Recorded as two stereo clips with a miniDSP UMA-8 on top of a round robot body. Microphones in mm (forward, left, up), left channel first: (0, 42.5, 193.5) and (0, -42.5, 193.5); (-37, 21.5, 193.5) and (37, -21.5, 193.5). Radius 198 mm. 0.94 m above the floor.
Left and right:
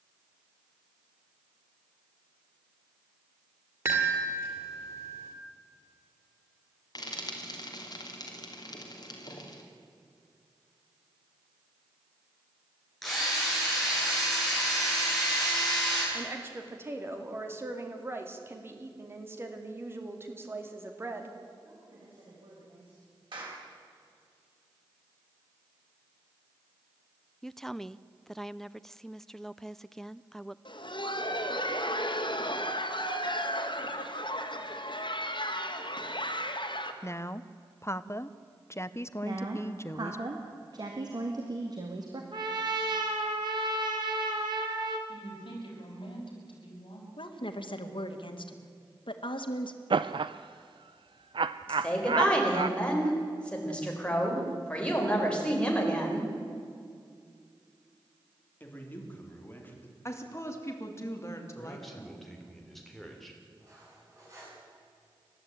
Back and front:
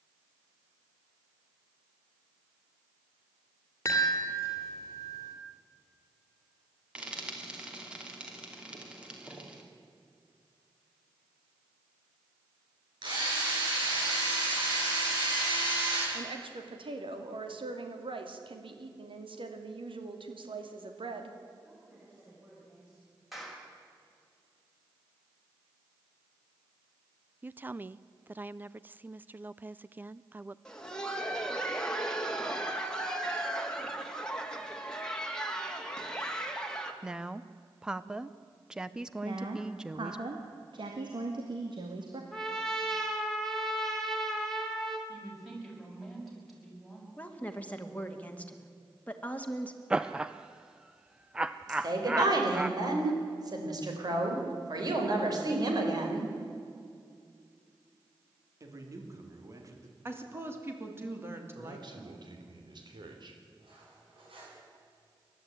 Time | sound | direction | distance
3.9 | a chime | 150° right | 2.5 m
7.0 | frying | 50° left | 3 m
13.0 | a drill | 5° left | 8 m
16.1 | a woman speaking | 30° right | 2.5 m
21.6 | a woman speaking | 100° right | 6.5 m
23.3 | a clap | 120° right | 4.5 m
27.4 | a woman speaking | 10° left | 0.7 m
30.6 | laughter | 70° left | 3 m
37.0 | a woman speaking | 50° left | 0.9 m
39.2 | a woman speaking | 55° right | 2.5 m
42.3 | a trumpet | 125° right | 2.5 m
45.1 | a woman speaking | 60° left | 6 m
47.2 | a woman speaking | 80° left | 2 m
49.9 | laughter | 110° right | 0.5 m
51.7 | a woman speaking | 10° left | 4 m
58.6 | a man speaking | 20° left | 3.5 m
60.0 | a woman speaking | 30° left | 3 m
61.5 | a man speaking | straight ahead | 3.5 m
63.6 | cutlery clinking | 40° right | 7 m